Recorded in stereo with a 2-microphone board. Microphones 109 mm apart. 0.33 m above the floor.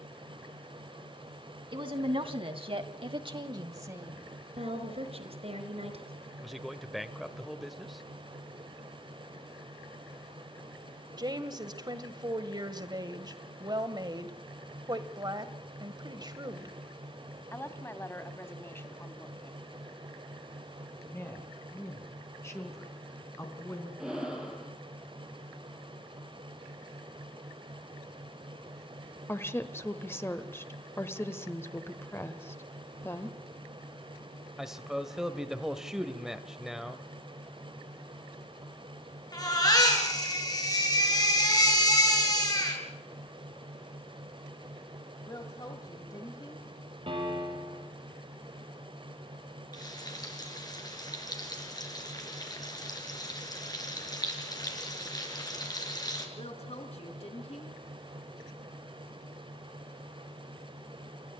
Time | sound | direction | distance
1.7 | a woman speaking | 50° right (ahead or behind) | 3 m
4.5 | a woman speaking | 70° right (ahead or behind) | 4 m
6.4 | a man speaking | centre (ahead or behind) | 1.3 m
11.2 | a woman speaking | 40° right (ahead or behind) | 1.9 m
17.5 | a woman speaking | 20° left (ahead or behind) | 1.9 m
21.0 | a man speaking | 25° left (ahead or behind) | 3.5 m
24.0 | breathing | 5° right (ahead or behind) | 5.5 m
29.3 | a woman speaking | 20° left (ahead or behind) | 1.4 m
34.6 | a man speaking | 5° right (ahead or behind) | 1.4 m
39.3 | a baby crying | 35° left (ahead or behind) | 5 m
45.3 | a woman speaking | 35° left (ahead or behind) | 2 m
47.1 | a piano | 55° right (ahead or behind) | 6 m
49.7 | frying | 35° left (ahead or behind) | 4 m
56.4 | a woman speaking | 70° left (ahead or behind) | 3.5 m